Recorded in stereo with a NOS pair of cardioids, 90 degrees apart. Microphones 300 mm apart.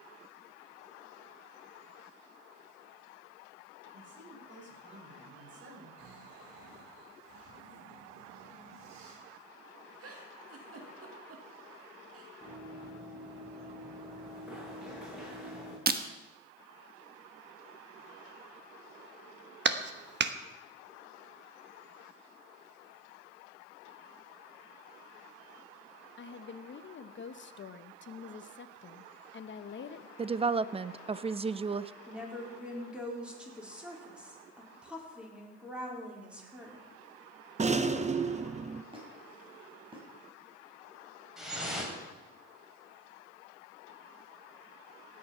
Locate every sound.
3.9 s a woman speaking: 45° right, 5.5 m
6.0 s snoring: 70° right, 4 m
10.0 s a giggle: 55° right, 2.5 m
12.4 s running footsteps: straight ahead, 6.5 m
15.9 s breaking glass: 35° right, 1.2 m
19.6 s a clap: 40° right, 1.1 m
26.2 s a woman speaking: 45° left, 1.0 m
30.2 s a woman speaking: 20° right, 0.5 m
32.1 s a woman speaking: 5° right, 4 m
37.6 s a rattle: 25° right, 0.8 m
38.9 s a squeak: 20° right, 4 m
41.4 s dripping: straight ahead, 4.5 m